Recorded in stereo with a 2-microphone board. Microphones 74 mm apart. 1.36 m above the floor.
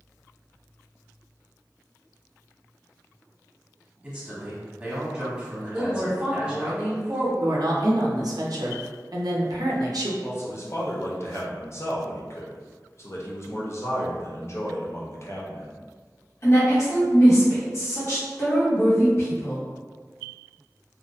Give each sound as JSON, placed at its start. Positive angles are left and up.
{"t": 4.0, "sound": "a man speaking", "side_deg": -25, "distance_m": 0.9}
{"t": 5.7, "sound": "a woman speaking", "side_deg": -35, "distance_m": 0.7}
{"t": 7.4, "sound": "a woman speaking", "side_deg": -65, "distance_m": 0.5}
{"t": 10.2, "sound": "a man speaking", "side_deg": 40, "distance_m": 0.5}
{"t": 16.4, "sound": "a woman speaking", "side_deg": 40, "distance_m": 1.2}